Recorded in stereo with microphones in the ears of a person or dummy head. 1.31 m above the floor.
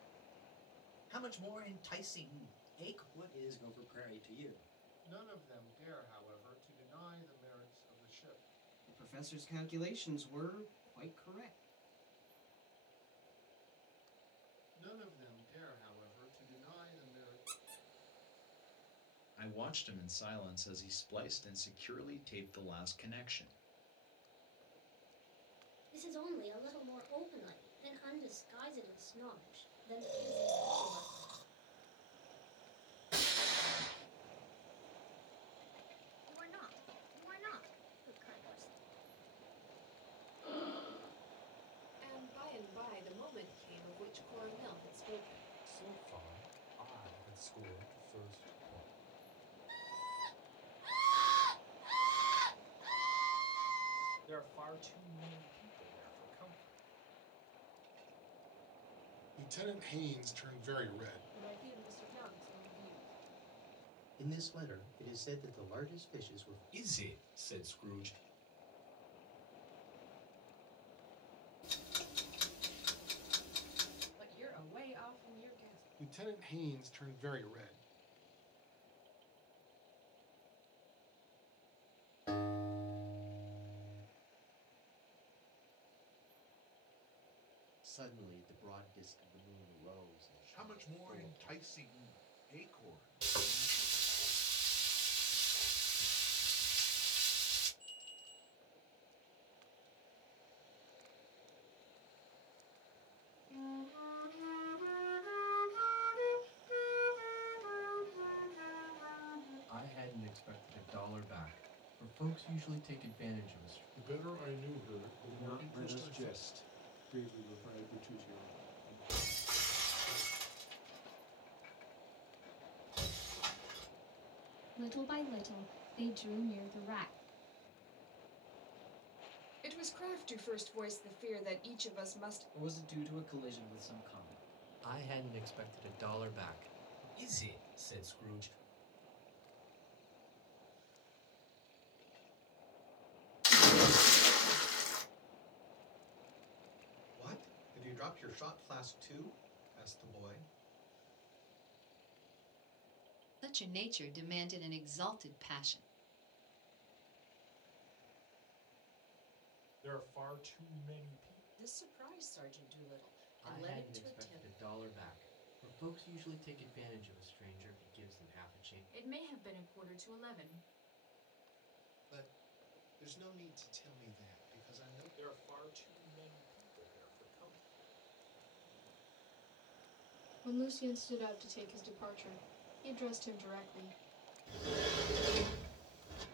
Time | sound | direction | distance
1.1 | a man speaking | 20° left (ahead or behind) | 1.0 m
3.1 | a man speaking | 45° left (ahead or behind) | 0.8 m
5.0 | a man speaking | 10° right (ahead or behind) | 1.5 m
8.9 | a man speaking | 5° right (ahead or behind) | 1.6 m
14.8 | a man speaking | 55° right (ahead or behind) | 1.7 m
17.5 | a squeak | 20° right (ahead or behind) | 2.5 m
19.4 | a man speaking | 40° left (ahead or behind) | 0.6 m
25.9 | a woman speaking | 50° right (ahead or behind) | 1.2 m
30.0 | snoring | 15° right (ahead or behind) | 1.6 m
33.1 | an explosion | 55° right (ahead or behind) | 1.5 m
36.3 | a woman speaking | 65° right (ahead or behind) | 0.6 m
40.4 | breathing | 20° left (ahead or behind) | 0.7 m
42.0 | a woman speaking | 60° right (ahead or behind) | 2 m
45.7 | a man speaking | 60° right (ahead or behind) | 2.0 m
49.7 | a scream | 15° right (ahead or behind) | 1.4 m
54.3 | a man speaking | 20° right (ahead or behind) | 1.6 m
59.4 | a man speaking | 50° right (ahead or behind) | 1.1 m
61.4 | a woman speaking | 40° right (ahead or behind) | 1.0 m
64.2 | a man speaking | 20° right (ahead or behind) | 1.4 m
66.7 | a man speaking | 40° right (ahead or behind) | 1.8 m
71.6 | ticking | 25° left (ahead or behind) | 0.8 m
74.2 | a woman speaking | 15° right (ahead or behind) | 1.6 m
76.0 | a man speaking | centre (ahead or behind) | 0.5 m
82.3 | a guitar | 10° left (ahead or behind) | 1.1 m
87.8 | a man speaking | 25° right (ahead or behind) | 0.8 m
90.5 | a man speaking | 10° left (ahead or behind) | 0.9 m
93.2 | frying | 25° right (ahead or behind) | 2 m
97.8 | a bell | 35° right (ahead or behind) | 2.0 m
103.5 | a flute | centre (ahead or behind) | 1.1 m
109.7 | a man speaking | 5° right (ahead or behind) | 1.4 m
114.0 | a man speaking | 60° right (ahead or behind) | 1.7 m
115.3 | a man speaking | 85° left | 0.9 m
119.1 | breaking glass | 25° right (ahead or behind) | 1.9 m
124.8 | a woman speaking | 55° left (ahead or behind) | 1.1 m
129.6 | a woman speaking | centre (ahead or behind) | 1.1 m
132.5 | a man speaking | 45° left (ahead or behind) | 1.0 m
134.8 | a man speaking | 85° right | 0.6 m
137.2 | a man speaking | 25° right (ahead or behind) | 2.5 m
143.4 | a splash | 65° left (ahead or behind) | 0.7 m
147.2 | a man speaking | 5° right (ahead or behind) | 1.3 m
153.4 | a woman speaking | 40° right (ahead or behind) | 0.7 m
159.8 | a man speaking | 20° right (ahead or behind) | 2 m
161.6 | a woman speaking | 55° right (ahead or behind) | 1.1 m
163.4 | a man speaking | 65° right (ahead or behind) | 1.1 m
168.9 | a woman speaking | 15° right (ahead or behind) | 2 m
172.1 | a man speaking | 35° right (ahead or behind) | 1.5 m
175.2 | a man speaking | 30° right (ahead or behind) | 1.1 m
180.4 | a woman speaking | 35° right (ahead or behind) | 1.5 m
184.5 | a sliding door | 25° right (ahead or behind) | 1.5 m